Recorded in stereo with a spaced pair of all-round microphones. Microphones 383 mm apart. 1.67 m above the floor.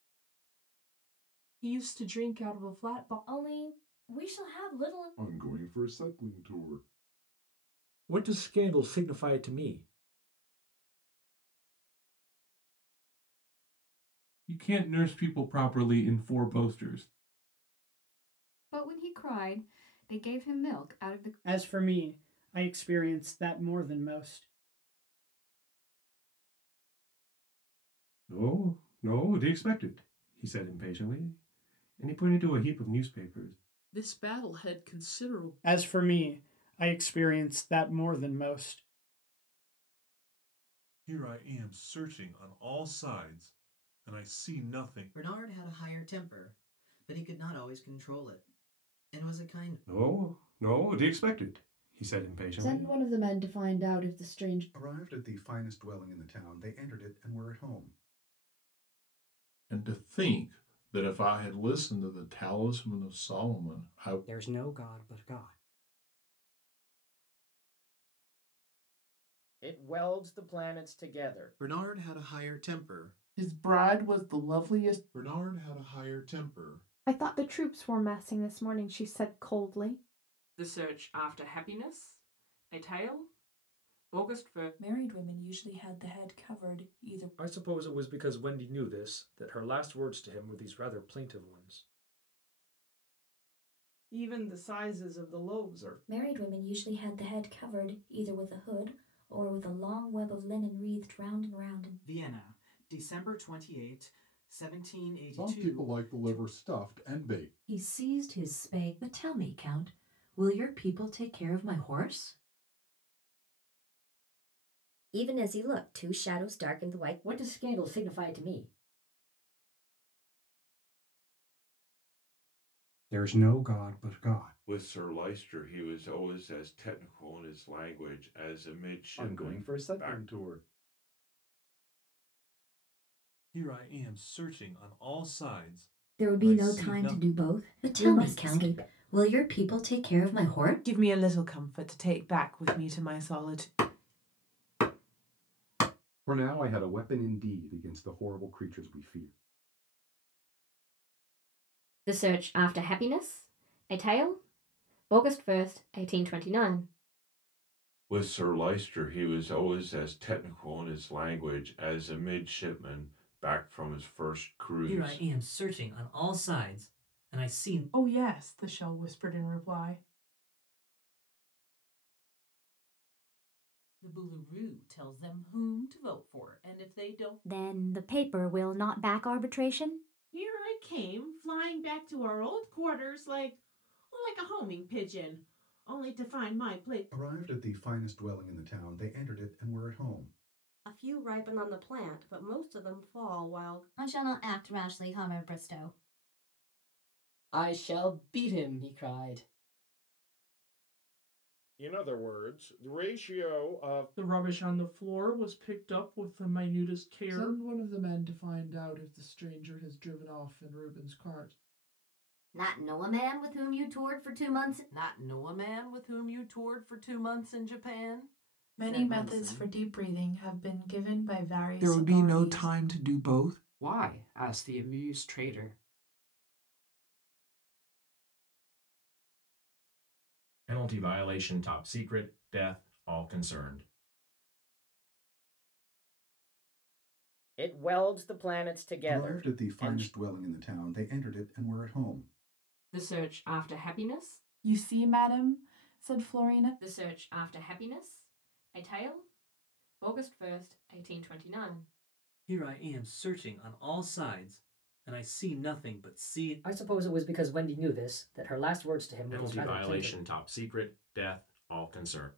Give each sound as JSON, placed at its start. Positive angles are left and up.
{"t": 1.6, "sound": "a woman speaking", "side_deg": -40, "distance_m": 2.0}
{"t": 3.3, "sound": "a woman speaking", "side_deg": 60, "distance_m": 1.0}
{"t": 5.2, "sound": "a man speaking", "side_deg": -85, "distance_m": 1.0}
{"t": 8.1, "sound": "a man speaking", "side_deg": -45, "distance_m": 0.8}
{"t": 14.5, "sound": "a man speaking", "side_deg": 30, "distance_m": 1.8}
{"t": 18.7, "sound": "a woman speaking", "side_deg": 75, "distance_m": 0.7}
{"t": 21.4, "sound": "a man speaking", "side_deg": -30, "distance_m": 0.6}
{"t": 28.3, "sound": "a man speaking", "side_deg": 25, "distance_m": 1.8}
{"t": 33.9, "sound": "a woman speaking", "side_deg": 40, "distance_m": 0.6}
{"t": 35.6, "sound": "a man speaking", "side_deg": 20, "distance_m": 0.5}
{"t": 41.1, "sound": "a man speaking", "side_deg": -40, "distance_m": 1.0}
{"t": 45.1, "sound": "a man speaking", "side_deg": 45, "distance_m": 1.0}
{"t": 49.9, "sound": "a man speaking", "side_deg": -55, "distance_m": 0.9}
{"t": 52.6, "sound": "a woman speaking", "side_deg": -20, "distance_m": 0.8}
{"t": 54.7, "sound": "a man speaking", "side_deg": 0, "distance_m": 1.5}
{"t": 59.7, "sound": "a man speaking", "side_deg": 35, "distance_m": 1.4}
{"t": 64.3, "sound": "a man speaking", "side_deg": 15, "distance_m": 0.7}
{"t": 69.6, "sound": "a man speaking", "side_deg": 10, "distance_m": 0.8}
{"t": 71.6, "sound": "a man speaking", "side_deg": -50, "distance_m": 0.6}
{"t": 73.4, "sound": "a woman speaking", "side_deg": -75, "distance_m": 0.9}
{"t": 75.1, "sound": "a man speaking", "side_deg": -15, "distance_m": 0.9}
{"t": 77.1, "sound": "a woman speaking", "side_deg": 5, "distance_m": 0.6}
{"t": 80.6, "sound": "a woman speaking", "side_deg": -40, "distance_m": 1.3}
{"t": 84.8, "sound": "a woman speaking", "side_deg": 65, "distance_m": 0.9}
{"t": 87.4, "sound": "a man speaking", "side_deg": -35, "distance_m": 0.8}
{"t": 94.1, "sound": "a woman speaking", "side_deg": 0, "distance_m": 1.2}
{"t": 96.1, "sound": "a woman speaking", "side_deg": -25, "distance_m": 1.8}
{"t": 102.0, "sound": "a man speaking", "side_deg": 60, "distance_m": 0.8}
{"t": 105.4, "sound": "a man speaking", "side_deg": 15, "distance_m": 1.6}
{"t": 107.7, "sound": "a woman speaking", "side_deg": -65, "distance_m": 1.3}
{"t": 109.0, "sound": "a woman speaking", "side_deg": -10, "distance_m": 1.4}
{"t": 115.1, "sound": "a woman speaking", "side_deg": -35, "distance_m": 0.7}
{"t": 117.2, "sound": "a man speaking", "side_deg": -30, "distance_m": 1.4}
{"t": 123.1, "sound": "a man speaking", "side_deg": 15, "distance_m": 1.6}
{"t": 124.7, "sound": "a man speaking", "side_deg": 25, "distance_m": 1.2}
{"t": 129.2, "sound": "a man speaking", "side_deg": 0, "distance_m": 1.4}
{"t": 133.5, "sound": "a man speaking", "side_deg": 15, "distance_m": 0.9}
{"t": 136.2, "sound": "a woman speaking", "side_deg": -25, "distance_m": 1.0}
{"t": 137.8, "sound": "a woman speaking", "side_deg": 30, "distance_m": 1.5}
{"t": 140.8, "sound": "a woman speaking", "side_deg": 0, "distance_m": 0.9}
{"t": 142.7, "sound": "chopping", "side_deg": 50, "distance_m": 1.2}
{"t": 146.3, "sound": "a man speaking", "side_deg": -45, "distance_m": 0.5}
{"t": 152.1, "sound": "a woman speaking", "side_deg": -20, "distance_m": 0.5}
{"t": 158.1, "sound": "a man speaking", "side_deg": -15, "distance_m": 1.5}
{"t": 164.9, "sound": "a man speaking", "side_deg": -35, "distance_m": 1.7}
{"t": 167.9, "sound": "a woman speaking", "side_deg": -80, "distance_m": 1.2}
{"t": 174.0, "sound": "a woman speaking", "side_deg": 60, "distance_m": 0.9}
{"t": 177.4, "sound": "a woman speaking", "side_deg": -5, "distance_m": 0.5}
{"t": 180.3, "sound": "a woman speaking", "side_deg": 30, "distance_m": 1.3}
{"t": 187.1, "sound": "a man speaking", "side_deg": -25, "distance_m": 1.7}
{"t": 190.8, "sound": "a woman speaking", "side_deg": -50, "distance_m": 1.0}
{"t": 194.0, "sound": "a woman speaking", "side_deg": 60, "distance_m": 1.0}
{"t": 197.5, "sound": "a woman speaking", "side_deg": 15, "distance_m": 1.7}
{"t": 201.8, "sound": "a man speaking", "side_deg": 20, "distance_m": 0.6}
{"t": 204.2, "sound": "a woman speaking", "side_deg": -30, "distance_m": 1.2}
{"t": 207.3, "sound": "a woman speaking", "side_deg": -40, "distance_m": 1.9}
{"t": 212.5, "sound": "a woman speaking", "side_deg": -35, "distance_m": 1.4}
{"t": 214.9, "sound": "a woman speaking", "side_deg": 60, "distance_m": 0.8}
{"t": 218.8, "sound": "a woman speaking", "side_deg": 35, "distance_m": 1.0}
{"t": 221.8, "sound": "a woman speaking", "side_deg": -60, "distance_m": 0.6}
{"t": 223.8, "sound": "a woman speaking", "side_deg": -60, "distance_m": 0.8}
{"t": 230.7, "sound": "a man speaking", "side_deg": -35, "distance_m": 1.9}
{"t": 237.6, "sound": "a man speaking", "side_deg": 5, "distance_m": 0.6}
{"t": 239.1, "sound": "a man speaking", "side_deg": -85, "distance_m": 1.2}
{"t": 242.9, "sound": "a woman speaking", "side_deg": 45, "distance_m": 1.3}
{"t": 244.6, "sound": "a woman speaking", "side_deg": -65, "distance_m": 0.8}
{"t": 246.8, "sound": "a woman speaking", "side_deg": -75, "distance_m": 1.1}
{"t": 252.5, "sound": "a man speaking", "side_deg": 30, "distance_m": 1.1}
{"t": 256.6, "sound": "a man speaking", "side_deg": -70, "distance_m": 1.3}
{"t": 259.3, "sound": "a man speaking", "side_deg": 40, "distance_m": 0.8}